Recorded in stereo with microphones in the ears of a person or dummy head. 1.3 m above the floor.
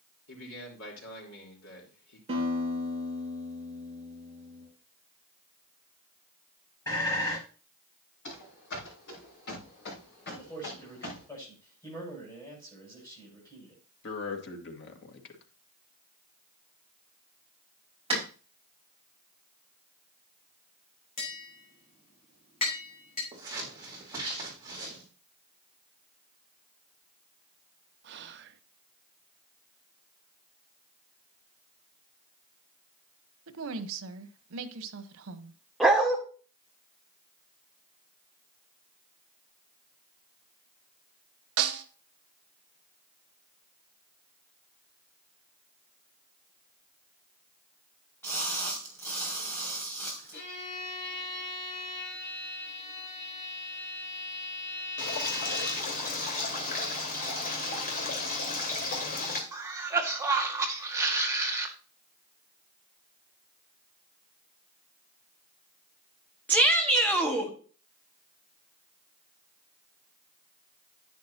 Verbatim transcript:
He began by telling me that he... Before she could repeat the question, he murmured an answer as if she had repeated it. Sir Arthur did not like it. Good morning, sir. Make yourself at home.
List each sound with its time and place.
0.3 s a man speaking: 85° left, 4 m
2.3 s a guitar: 30° right (ahead or behind), 4.5 m
6.9 s a bird: 15° left (ahead or behind), 5 m
8.2 s running footsteps: 65° left (ahead or behind), 8 m; by 11.2 s 60° left (ahead or behind), 4 m
10.2 s a man speaking: 20° left (ahead or behind), 8.5 m
14.0 s a man speaking: 60° left (ahead or behind), 2 m
18.1 s a clap: 25° right (ahead or behind), 5.5 m
21.2 s tapping: 45° left (ahead or behind), 5.5 m
23.3 s scissors: 20° right (ahead or behind), 4 m
28.0 s whispering: 50° right (ahead or behind), 0.7 m
33.5 s a woman speaking: 75° right (ahead or behind), 1.2 m
35.8 s a dog barking: centre (ahead or behind), 1.7 m
41.6 s a snare drum: 70° right (ahead or behind), 1.0 m
48.2 s a splash: 10° left (ahead or behind), 2.5 m
50.3 s a violin: 60° left (ahead or behind), 4.5 m
55.0 s dripping: 45° left (ahead or behind), 1.8 m
59.5 s a cough: 15° right (ahead or behind), 2 m
66.5 s a shout: 10° left (ahead or behind), 1.8 m